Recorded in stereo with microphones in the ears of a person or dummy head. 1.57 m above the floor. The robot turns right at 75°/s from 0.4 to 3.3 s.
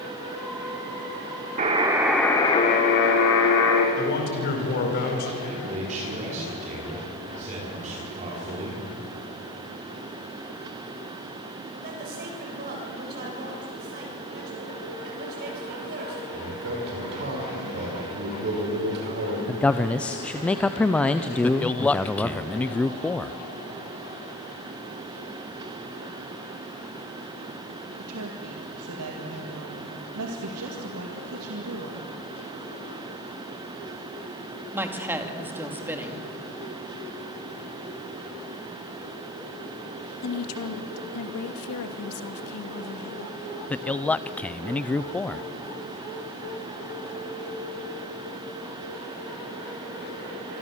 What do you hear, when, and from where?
1.6 s a buzzer: 40° right, 3.5 m; by 3.9 s 90° left, 3.5 m
4.0 s a man speaking: 45° left (ahead or behind), 5 m
5.4 s a man speaking: 40° right (ahead or behind), 5 m
11.7 s a woman speaking: 50° right (ahead or behind), 7 m
16.3 s a man speaking: 60° right (ahead or behind), 5.5 m
19.5 s a man speaking: 5° left (ahead or behind), 0.6 m
21.4 s a man speaking: 10° left (ahead or behind), 0.6 m
28.0 s a woman speaking: 85° right, 2 m
34.7 s a woman speaking: 10° right (ahead or behind), 2.5 m
40.2 s a woman speaking: 80° left, 2.5 m
43.7 s a man speaking: 5° left (ahead or behind), 0.5 m